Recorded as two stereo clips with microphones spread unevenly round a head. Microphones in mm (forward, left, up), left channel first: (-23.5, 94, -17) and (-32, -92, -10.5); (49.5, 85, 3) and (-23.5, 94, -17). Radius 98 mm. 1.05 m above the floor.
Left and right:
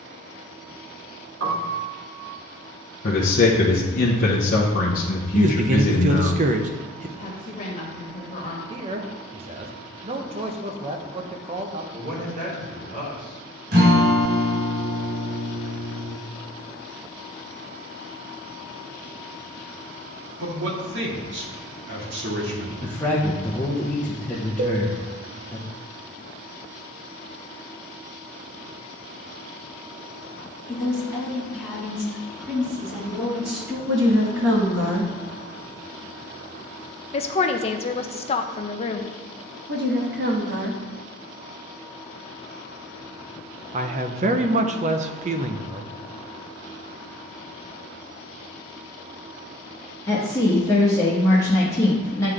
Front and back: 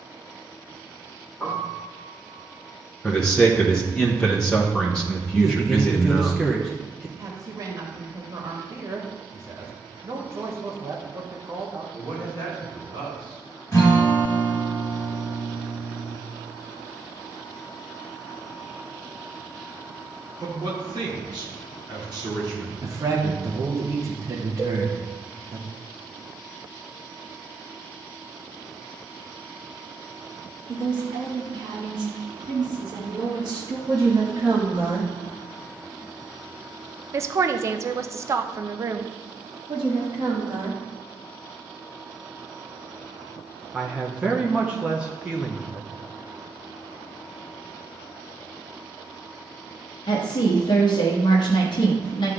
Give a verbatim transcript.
For the sake of his infinite sufferings in the future, he is beginning to feel discouraged. Patsy ran up and took her arm. Peter, he says, no choice was left but to crawl out. But what has that to do with us? But what things? Asked Sir Richmond. A fragment of old Egypt had returned. In those elegant cabins, princes and lords stored. Would you have come, love? Miss Corning's answer was to stalk from the room. Would you have come, love? I have very much less feeling for it. At sea, Thursday, March nineteenth,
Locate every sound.
1.4 s a piano: 100° right, 2 m
3.0 s a man speaking: 90° left, 1.0 m
5.3 s a man speaking: 115° right, 0.5 m
7.2 s a woman speaking: 140° left, 1.4 m
8.7 s a man speaking: 145° right, 0.9 m
11.9 s a man speaking: 140° right, 3 m
13.7 s a guitar: 65° right, 2 m
20.4 s a man speaking: 120° right, 1.9 m
22.8 s a man speaking: 165° left, 0.8 m
24.6 s a cowbell: 135° right, 0.9 m
30.7 s a woman speaking: 175° right, 2.5 m
33.9 s a woman speaking: 115° right, 1.2 m
37.1 s a woman speaking: 140° left, 0.6 m
39.7 s a woman speaking: 125° right, 1.3 m
43.7 s a man speaking: 130° right, 0.5 m
50.1 s a woman speaking: 10° left, 1.0 m